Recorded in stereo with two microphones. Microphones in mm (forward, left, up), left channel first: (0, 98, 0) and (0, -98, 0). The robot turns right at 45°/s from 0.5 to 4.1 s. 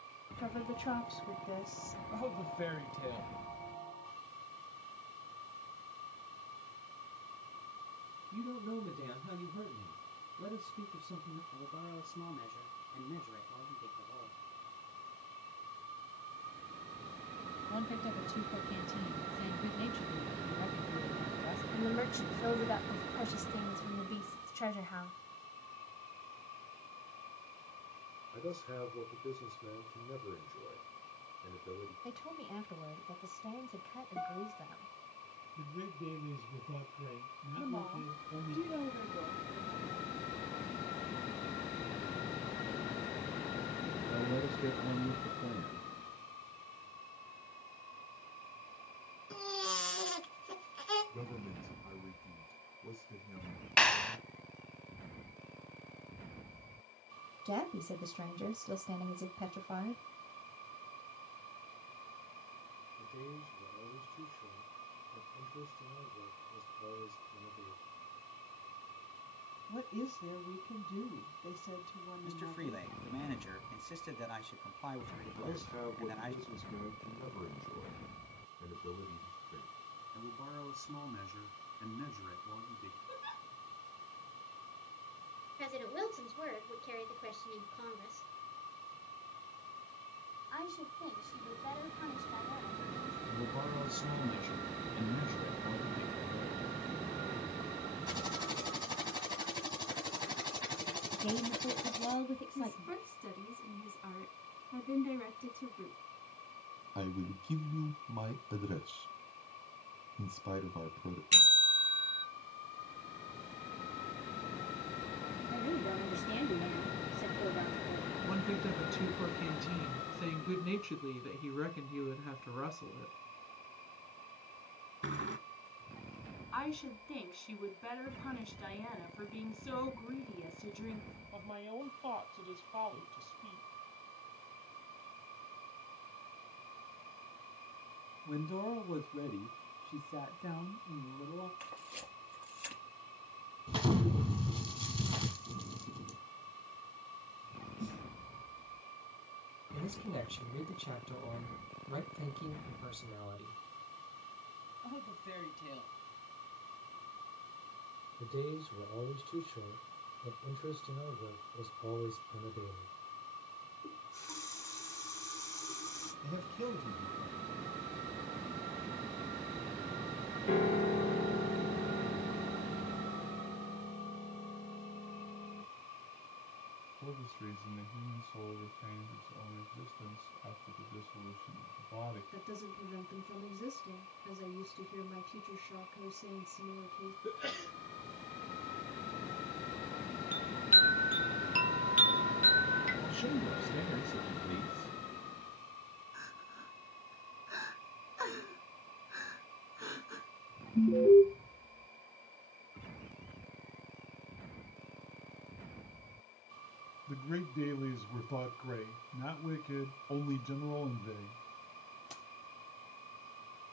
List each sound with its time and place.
0.4 s a woman speaking: 25° left (ahead or behind), 1.2 m; by 2.0 s 15° left (ahead or behind), 1.2 m
2.1 s a man speaking: centre (ahead or behind), 1.1 m; by 3.3 s 20° left (ahead or behind), 1.1 m
8.3 s a man speaking: 60° right (ahead or behind), 2.5 m
11.5 s a man speaking: 5° left (ahead or behind), 3 m
17.7 s a woman speaking: 35° left (ahead or behind), 1.3 m
21.7 s a woman speaking: 15° left (ahead or behind), 1.1 m
28.3 s a man speaking: 15° right (ahead or behind), 4 m
32.0 s a woman speaking: 5° right (ahead or behind), 1.5 m
34.2 s a guitar: 5° right (ahead or behind), 0.8 m
35.6 s a man speaking: 40° right (ahead or behind), 2 m
37.6 s a woman speaking: 10° right (ahead or behind), 4 m
44.0 s a man speaking: centre (ahead or behind), 3 m
49.3 s a baby crying: 5° left (ahead or behind), 2 m
51.1 s a man speaking: 15° right (ahead or behind), 3 m
53.8 s a clap: 5° left (ahead or behind), 1.0 m
57.5 s a woman speaking: 25° right (ahead or behind), 1.2 m
63.0 s a man speaking: 50° right (ahead or behind), 3 m
69.7 s a woman speaking: 35° left (ahead or behind), 1.3 m
72.2 s a man speaking: centre (ahead or behind), 1.2 m
75.3 s a man speaking: 20° left (ahead or behind), 2.5 m
80.1 s a man speaking: 15° right (ahead or behind), 2.5 m
83.1 s a giggle: 35° left (ahead or behind), 2 m
85.6 s a woman speaking: centre (ahead or behind), 4 m
90.5 s a woman speaking: 20° left (ahead or behind), 1.8 m
93.3 s a man speaking: 30° right (ahead or behind), 2.5 m
98.1 s typing on a keyboard: 25° right (ahead or behind), 2 m
101.1 s a woman speaking: 25° left (ahead or behind), 1.3 m
102.5 s a woman speaking: 10° right (ahead or behind), 2.5 m
107.0 s a man speaking: 30° right (ahead or behind), 1.2 m
111.3 s a bell: 35° right (ahead or behind), 1.0 m
115.5 s a woman speaking: 40° left (ahead or behind), 3.5 m
118.2 s a woman speaking: centre (ahead or behind), 2.5 m
125.0 s a sliding door: 70° right (ahead or behind), 0.6 m
126.5 s a woman speaking: centre (ahead or behind), 2.5 m
131.3 s a woman speaking: 35° right (ahead or behind), 1.2 m
138.2 s a man speaking: 40° left (ahead or behind), 1.4 m
141.6 s a camera shutter: 10° right (ahead or behind), 4 m
143.7 s an explosion: 30° right (ahead or behind), 1.0 m
147.8 s a snare drum: 80° right, 3 m
149.7 s a man speaking: 30° right (ahead or behind), 2.5 m
154.8 s a man speaking: 50° left (ahead or behind), 1.4 m
158.2 s a man speaking: 25° right (ahead or behind), 3.5 m
163.8 s a running tap: 15° left (ahead or behind), 1.6 m
166.2 s a man speaking: 35° right (ahead or behind), 2 m
170.5 s a piano: 35° left (ahead or behind), 2.5 m
177.0 s a man speaking: 10° left (ahead or behind), 4 m
182.3 s a woman speaking: 60° right (ahead or behind), 3 m
187.2 s a sneeze: centre (ahead or behind), 3.5 m
190.3 s a chime: 40° right (ahead or behind), 1.1 m
193.0 s a man speaking: 30° left (ahead or behind), 3 m
196.1 s crying: 15° right (ahead or behind), 1.3 m
200.8 s an alarm: 10° left (ahead or behind), 1.2 m
207.1 s a man speaking: 15° left (ahead or behind), 1.2 m
212.1 s keys jangling: centre (ahead or behind), 4 m